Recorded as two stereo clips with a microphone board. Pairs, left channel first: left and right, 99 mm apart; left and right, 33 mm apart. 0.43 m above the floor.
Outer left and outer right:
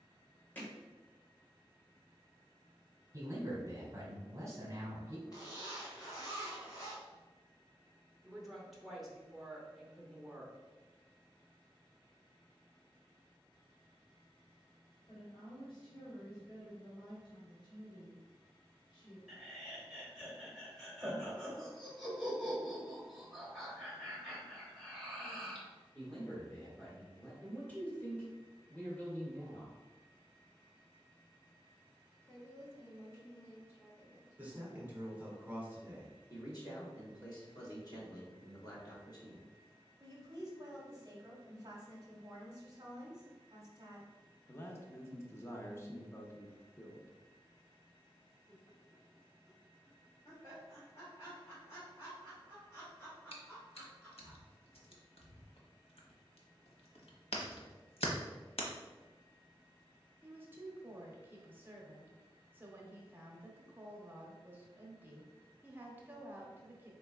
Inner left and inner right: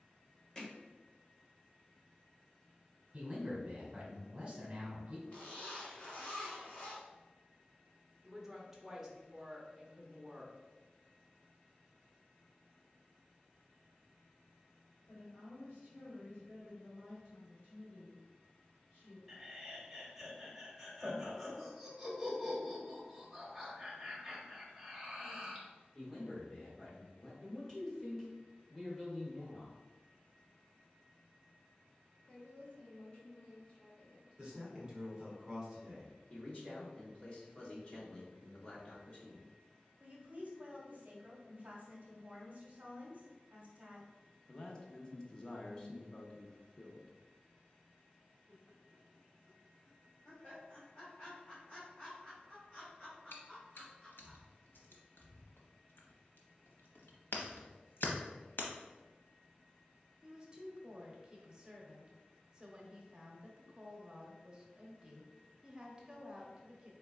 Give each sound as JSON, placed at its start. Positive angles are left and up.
{"t": 0.6, "sound": "hammering", "side_deg": 20, "distance_m": 1.2}
{"t": 3.1, "sound": "a man speaking", "side_deg": -30, "distance_m": 1.4}
{"t": 5.3, "sound": "a zipper", "side_deg": 40, "distance_m": 1.3}
{"t": 8.2, "sound": "a woman speaking", "side_deg": -5, "distance_m": 0.8}
{"t": 15.1, "sound": "a woman speaking", "side_deg": 50, "distance_m": 1.6}
{"t": 19.3, "sound": "laughter", "side_deg": 0, "distance_m": 1.2}
{"t": 25.9, "sound": "a man speaking", "side_deg": 5, "distance_m": 1.0}
{"t": 27.4, "sound": "a man speaking", "side_deg": 15, "distance_m": 1.2}
{"t": 32.3, "sound": "a woman speaking", "side_deg": 35, "distance_m": 1.6}
{"t": 34.4, "sound": "a man speaking", "side_deg": -20, "distance_m": 1.3}
{"t": 36.3, "sound": "a man speaking", "side_deg": 40, "distance_m": 1.0}
{"t": 40.0, "sound": "a woman speaking", "side_deg": -30, "distance_m": 0.9}
{"t": 44.5, "sound": "a man speaking", "side_deg": 25, "distance_m": 0.8}
{"t": 48.5, "sound": "laughter", "side_deg": 25, "distance_m": 1.9}
{"t": 53.3, "sound": "chewing", "side_deg": 80, "distance_m": 0.8}
{"t": 60.2, "sound": "a woman speaking", "side_deg": -20, "distance_m": 0.8}